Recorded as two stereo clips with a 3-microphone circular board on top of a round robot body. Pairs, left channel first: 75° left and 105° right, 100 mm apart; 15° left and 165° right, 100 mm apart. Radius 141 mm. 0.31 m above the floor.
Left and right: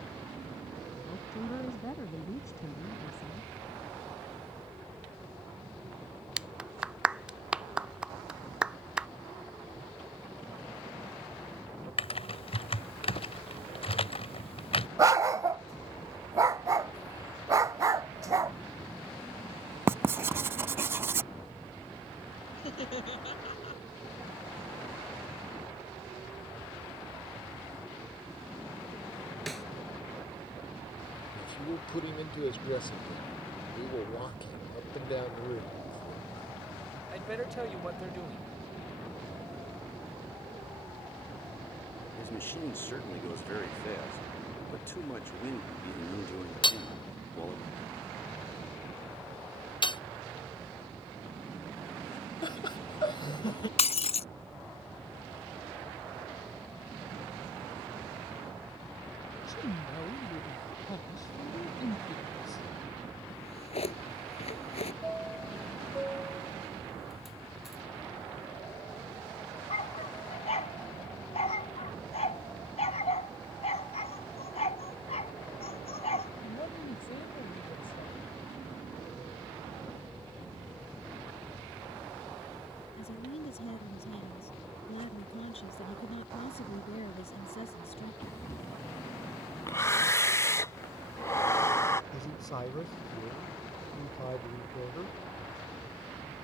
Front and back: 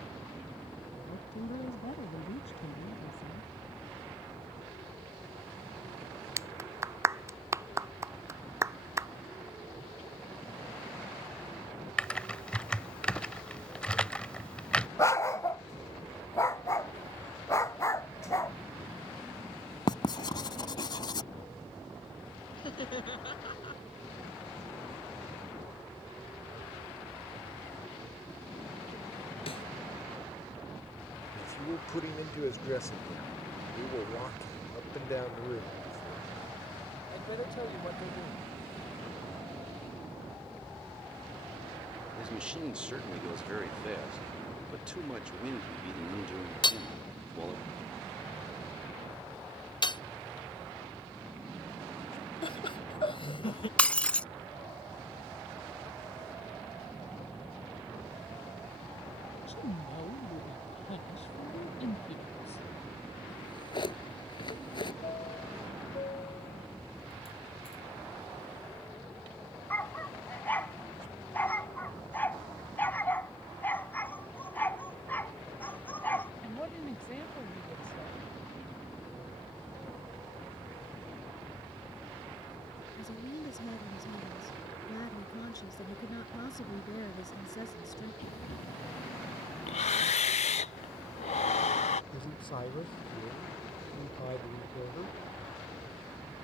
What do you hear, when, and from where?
1.1 s a woman speaking: 15° left
6.4 s a clap: 175° right
12.0 s typing on a keyboard: 95° left
15.0 s a dog barking: 45° right
19.9 s writing: 40° right
22.6 s laughter: 50° left
29.5 s a snare drum: 15° right
31.4 s a man speaking: 65° left
37.1 s a man speaking: 20° right
42.2 s a man speaking: 120° left
46.6 s hammering: 45° left
52.4 s laughter: 40° left
53.8 s breaking glass: 95° left
59.3 s a woman speaking: 20° left
63.3 s a drawer: 55° left
65.0 s a chime: 15° right
69.7 s a dog barking: 85° left
76.4 s a woman speaking: 95° left
83.0 s a woman speaking: 65° left
88.2 s breathing: 10° left
92.1 s a man speaking: 30° left